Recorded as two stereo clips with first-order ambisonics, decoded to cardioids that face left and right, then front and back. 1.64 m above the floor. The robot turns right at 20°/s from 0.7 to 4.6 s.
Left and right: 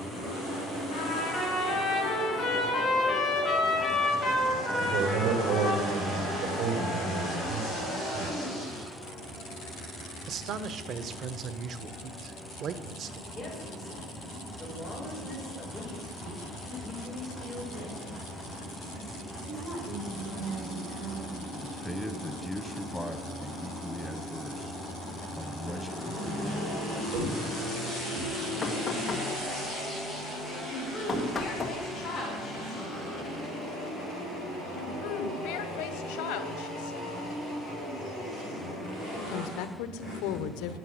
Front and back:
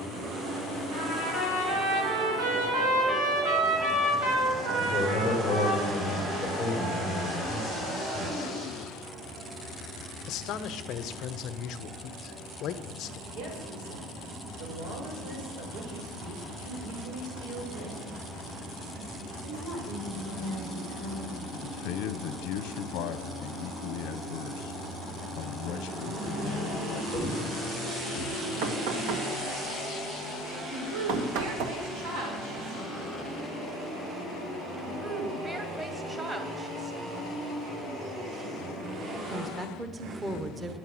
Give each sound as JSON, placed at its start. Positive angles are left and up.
{"t": 0.9, "sound": "a trumpet", "azimuth_deg": 115, "distance_m": 7.5}
{"t": 4.8, "sound": "a man speaking", "azimuth_deg": -85, "distance_m": 7.5}
{"t": 10.3, "sound": "a man speaking", "azimuth_deg": -40, "distance_m": 0.8}
{"t": 13.3, "sound": "a woman speaking", "azimuth_deg": -170, "distance_m": 5.5}
{"t": 19.4, "sound": "a woman speaking", "azimuth_deg": -125, "distance_m": 6.0}
{"t": 21.5, "sound": "a man speaking", "azimuth_deg": 0, "distance_m": 0.8}
{"t": 27.1, "sound": "footsteps", "azimuth_deg": -80, "distance_m": 7.0}
{"t": 28.6, "sound": "knocking", "azimuth_deg": 165, "distance_m": 1.5}
{"t": 30.7, "sound": "a woman speaking", "azimuth_deg": 165, "distance_m": 6.0}
{"t": 34.7, "sound": "a woman speaking", "azimuth_deg": 105, "distance_m": 1.6}
{"t": 39.2, "sound": "a woman speaking", "azimuth_deg": 105, "distance_m": 1.0}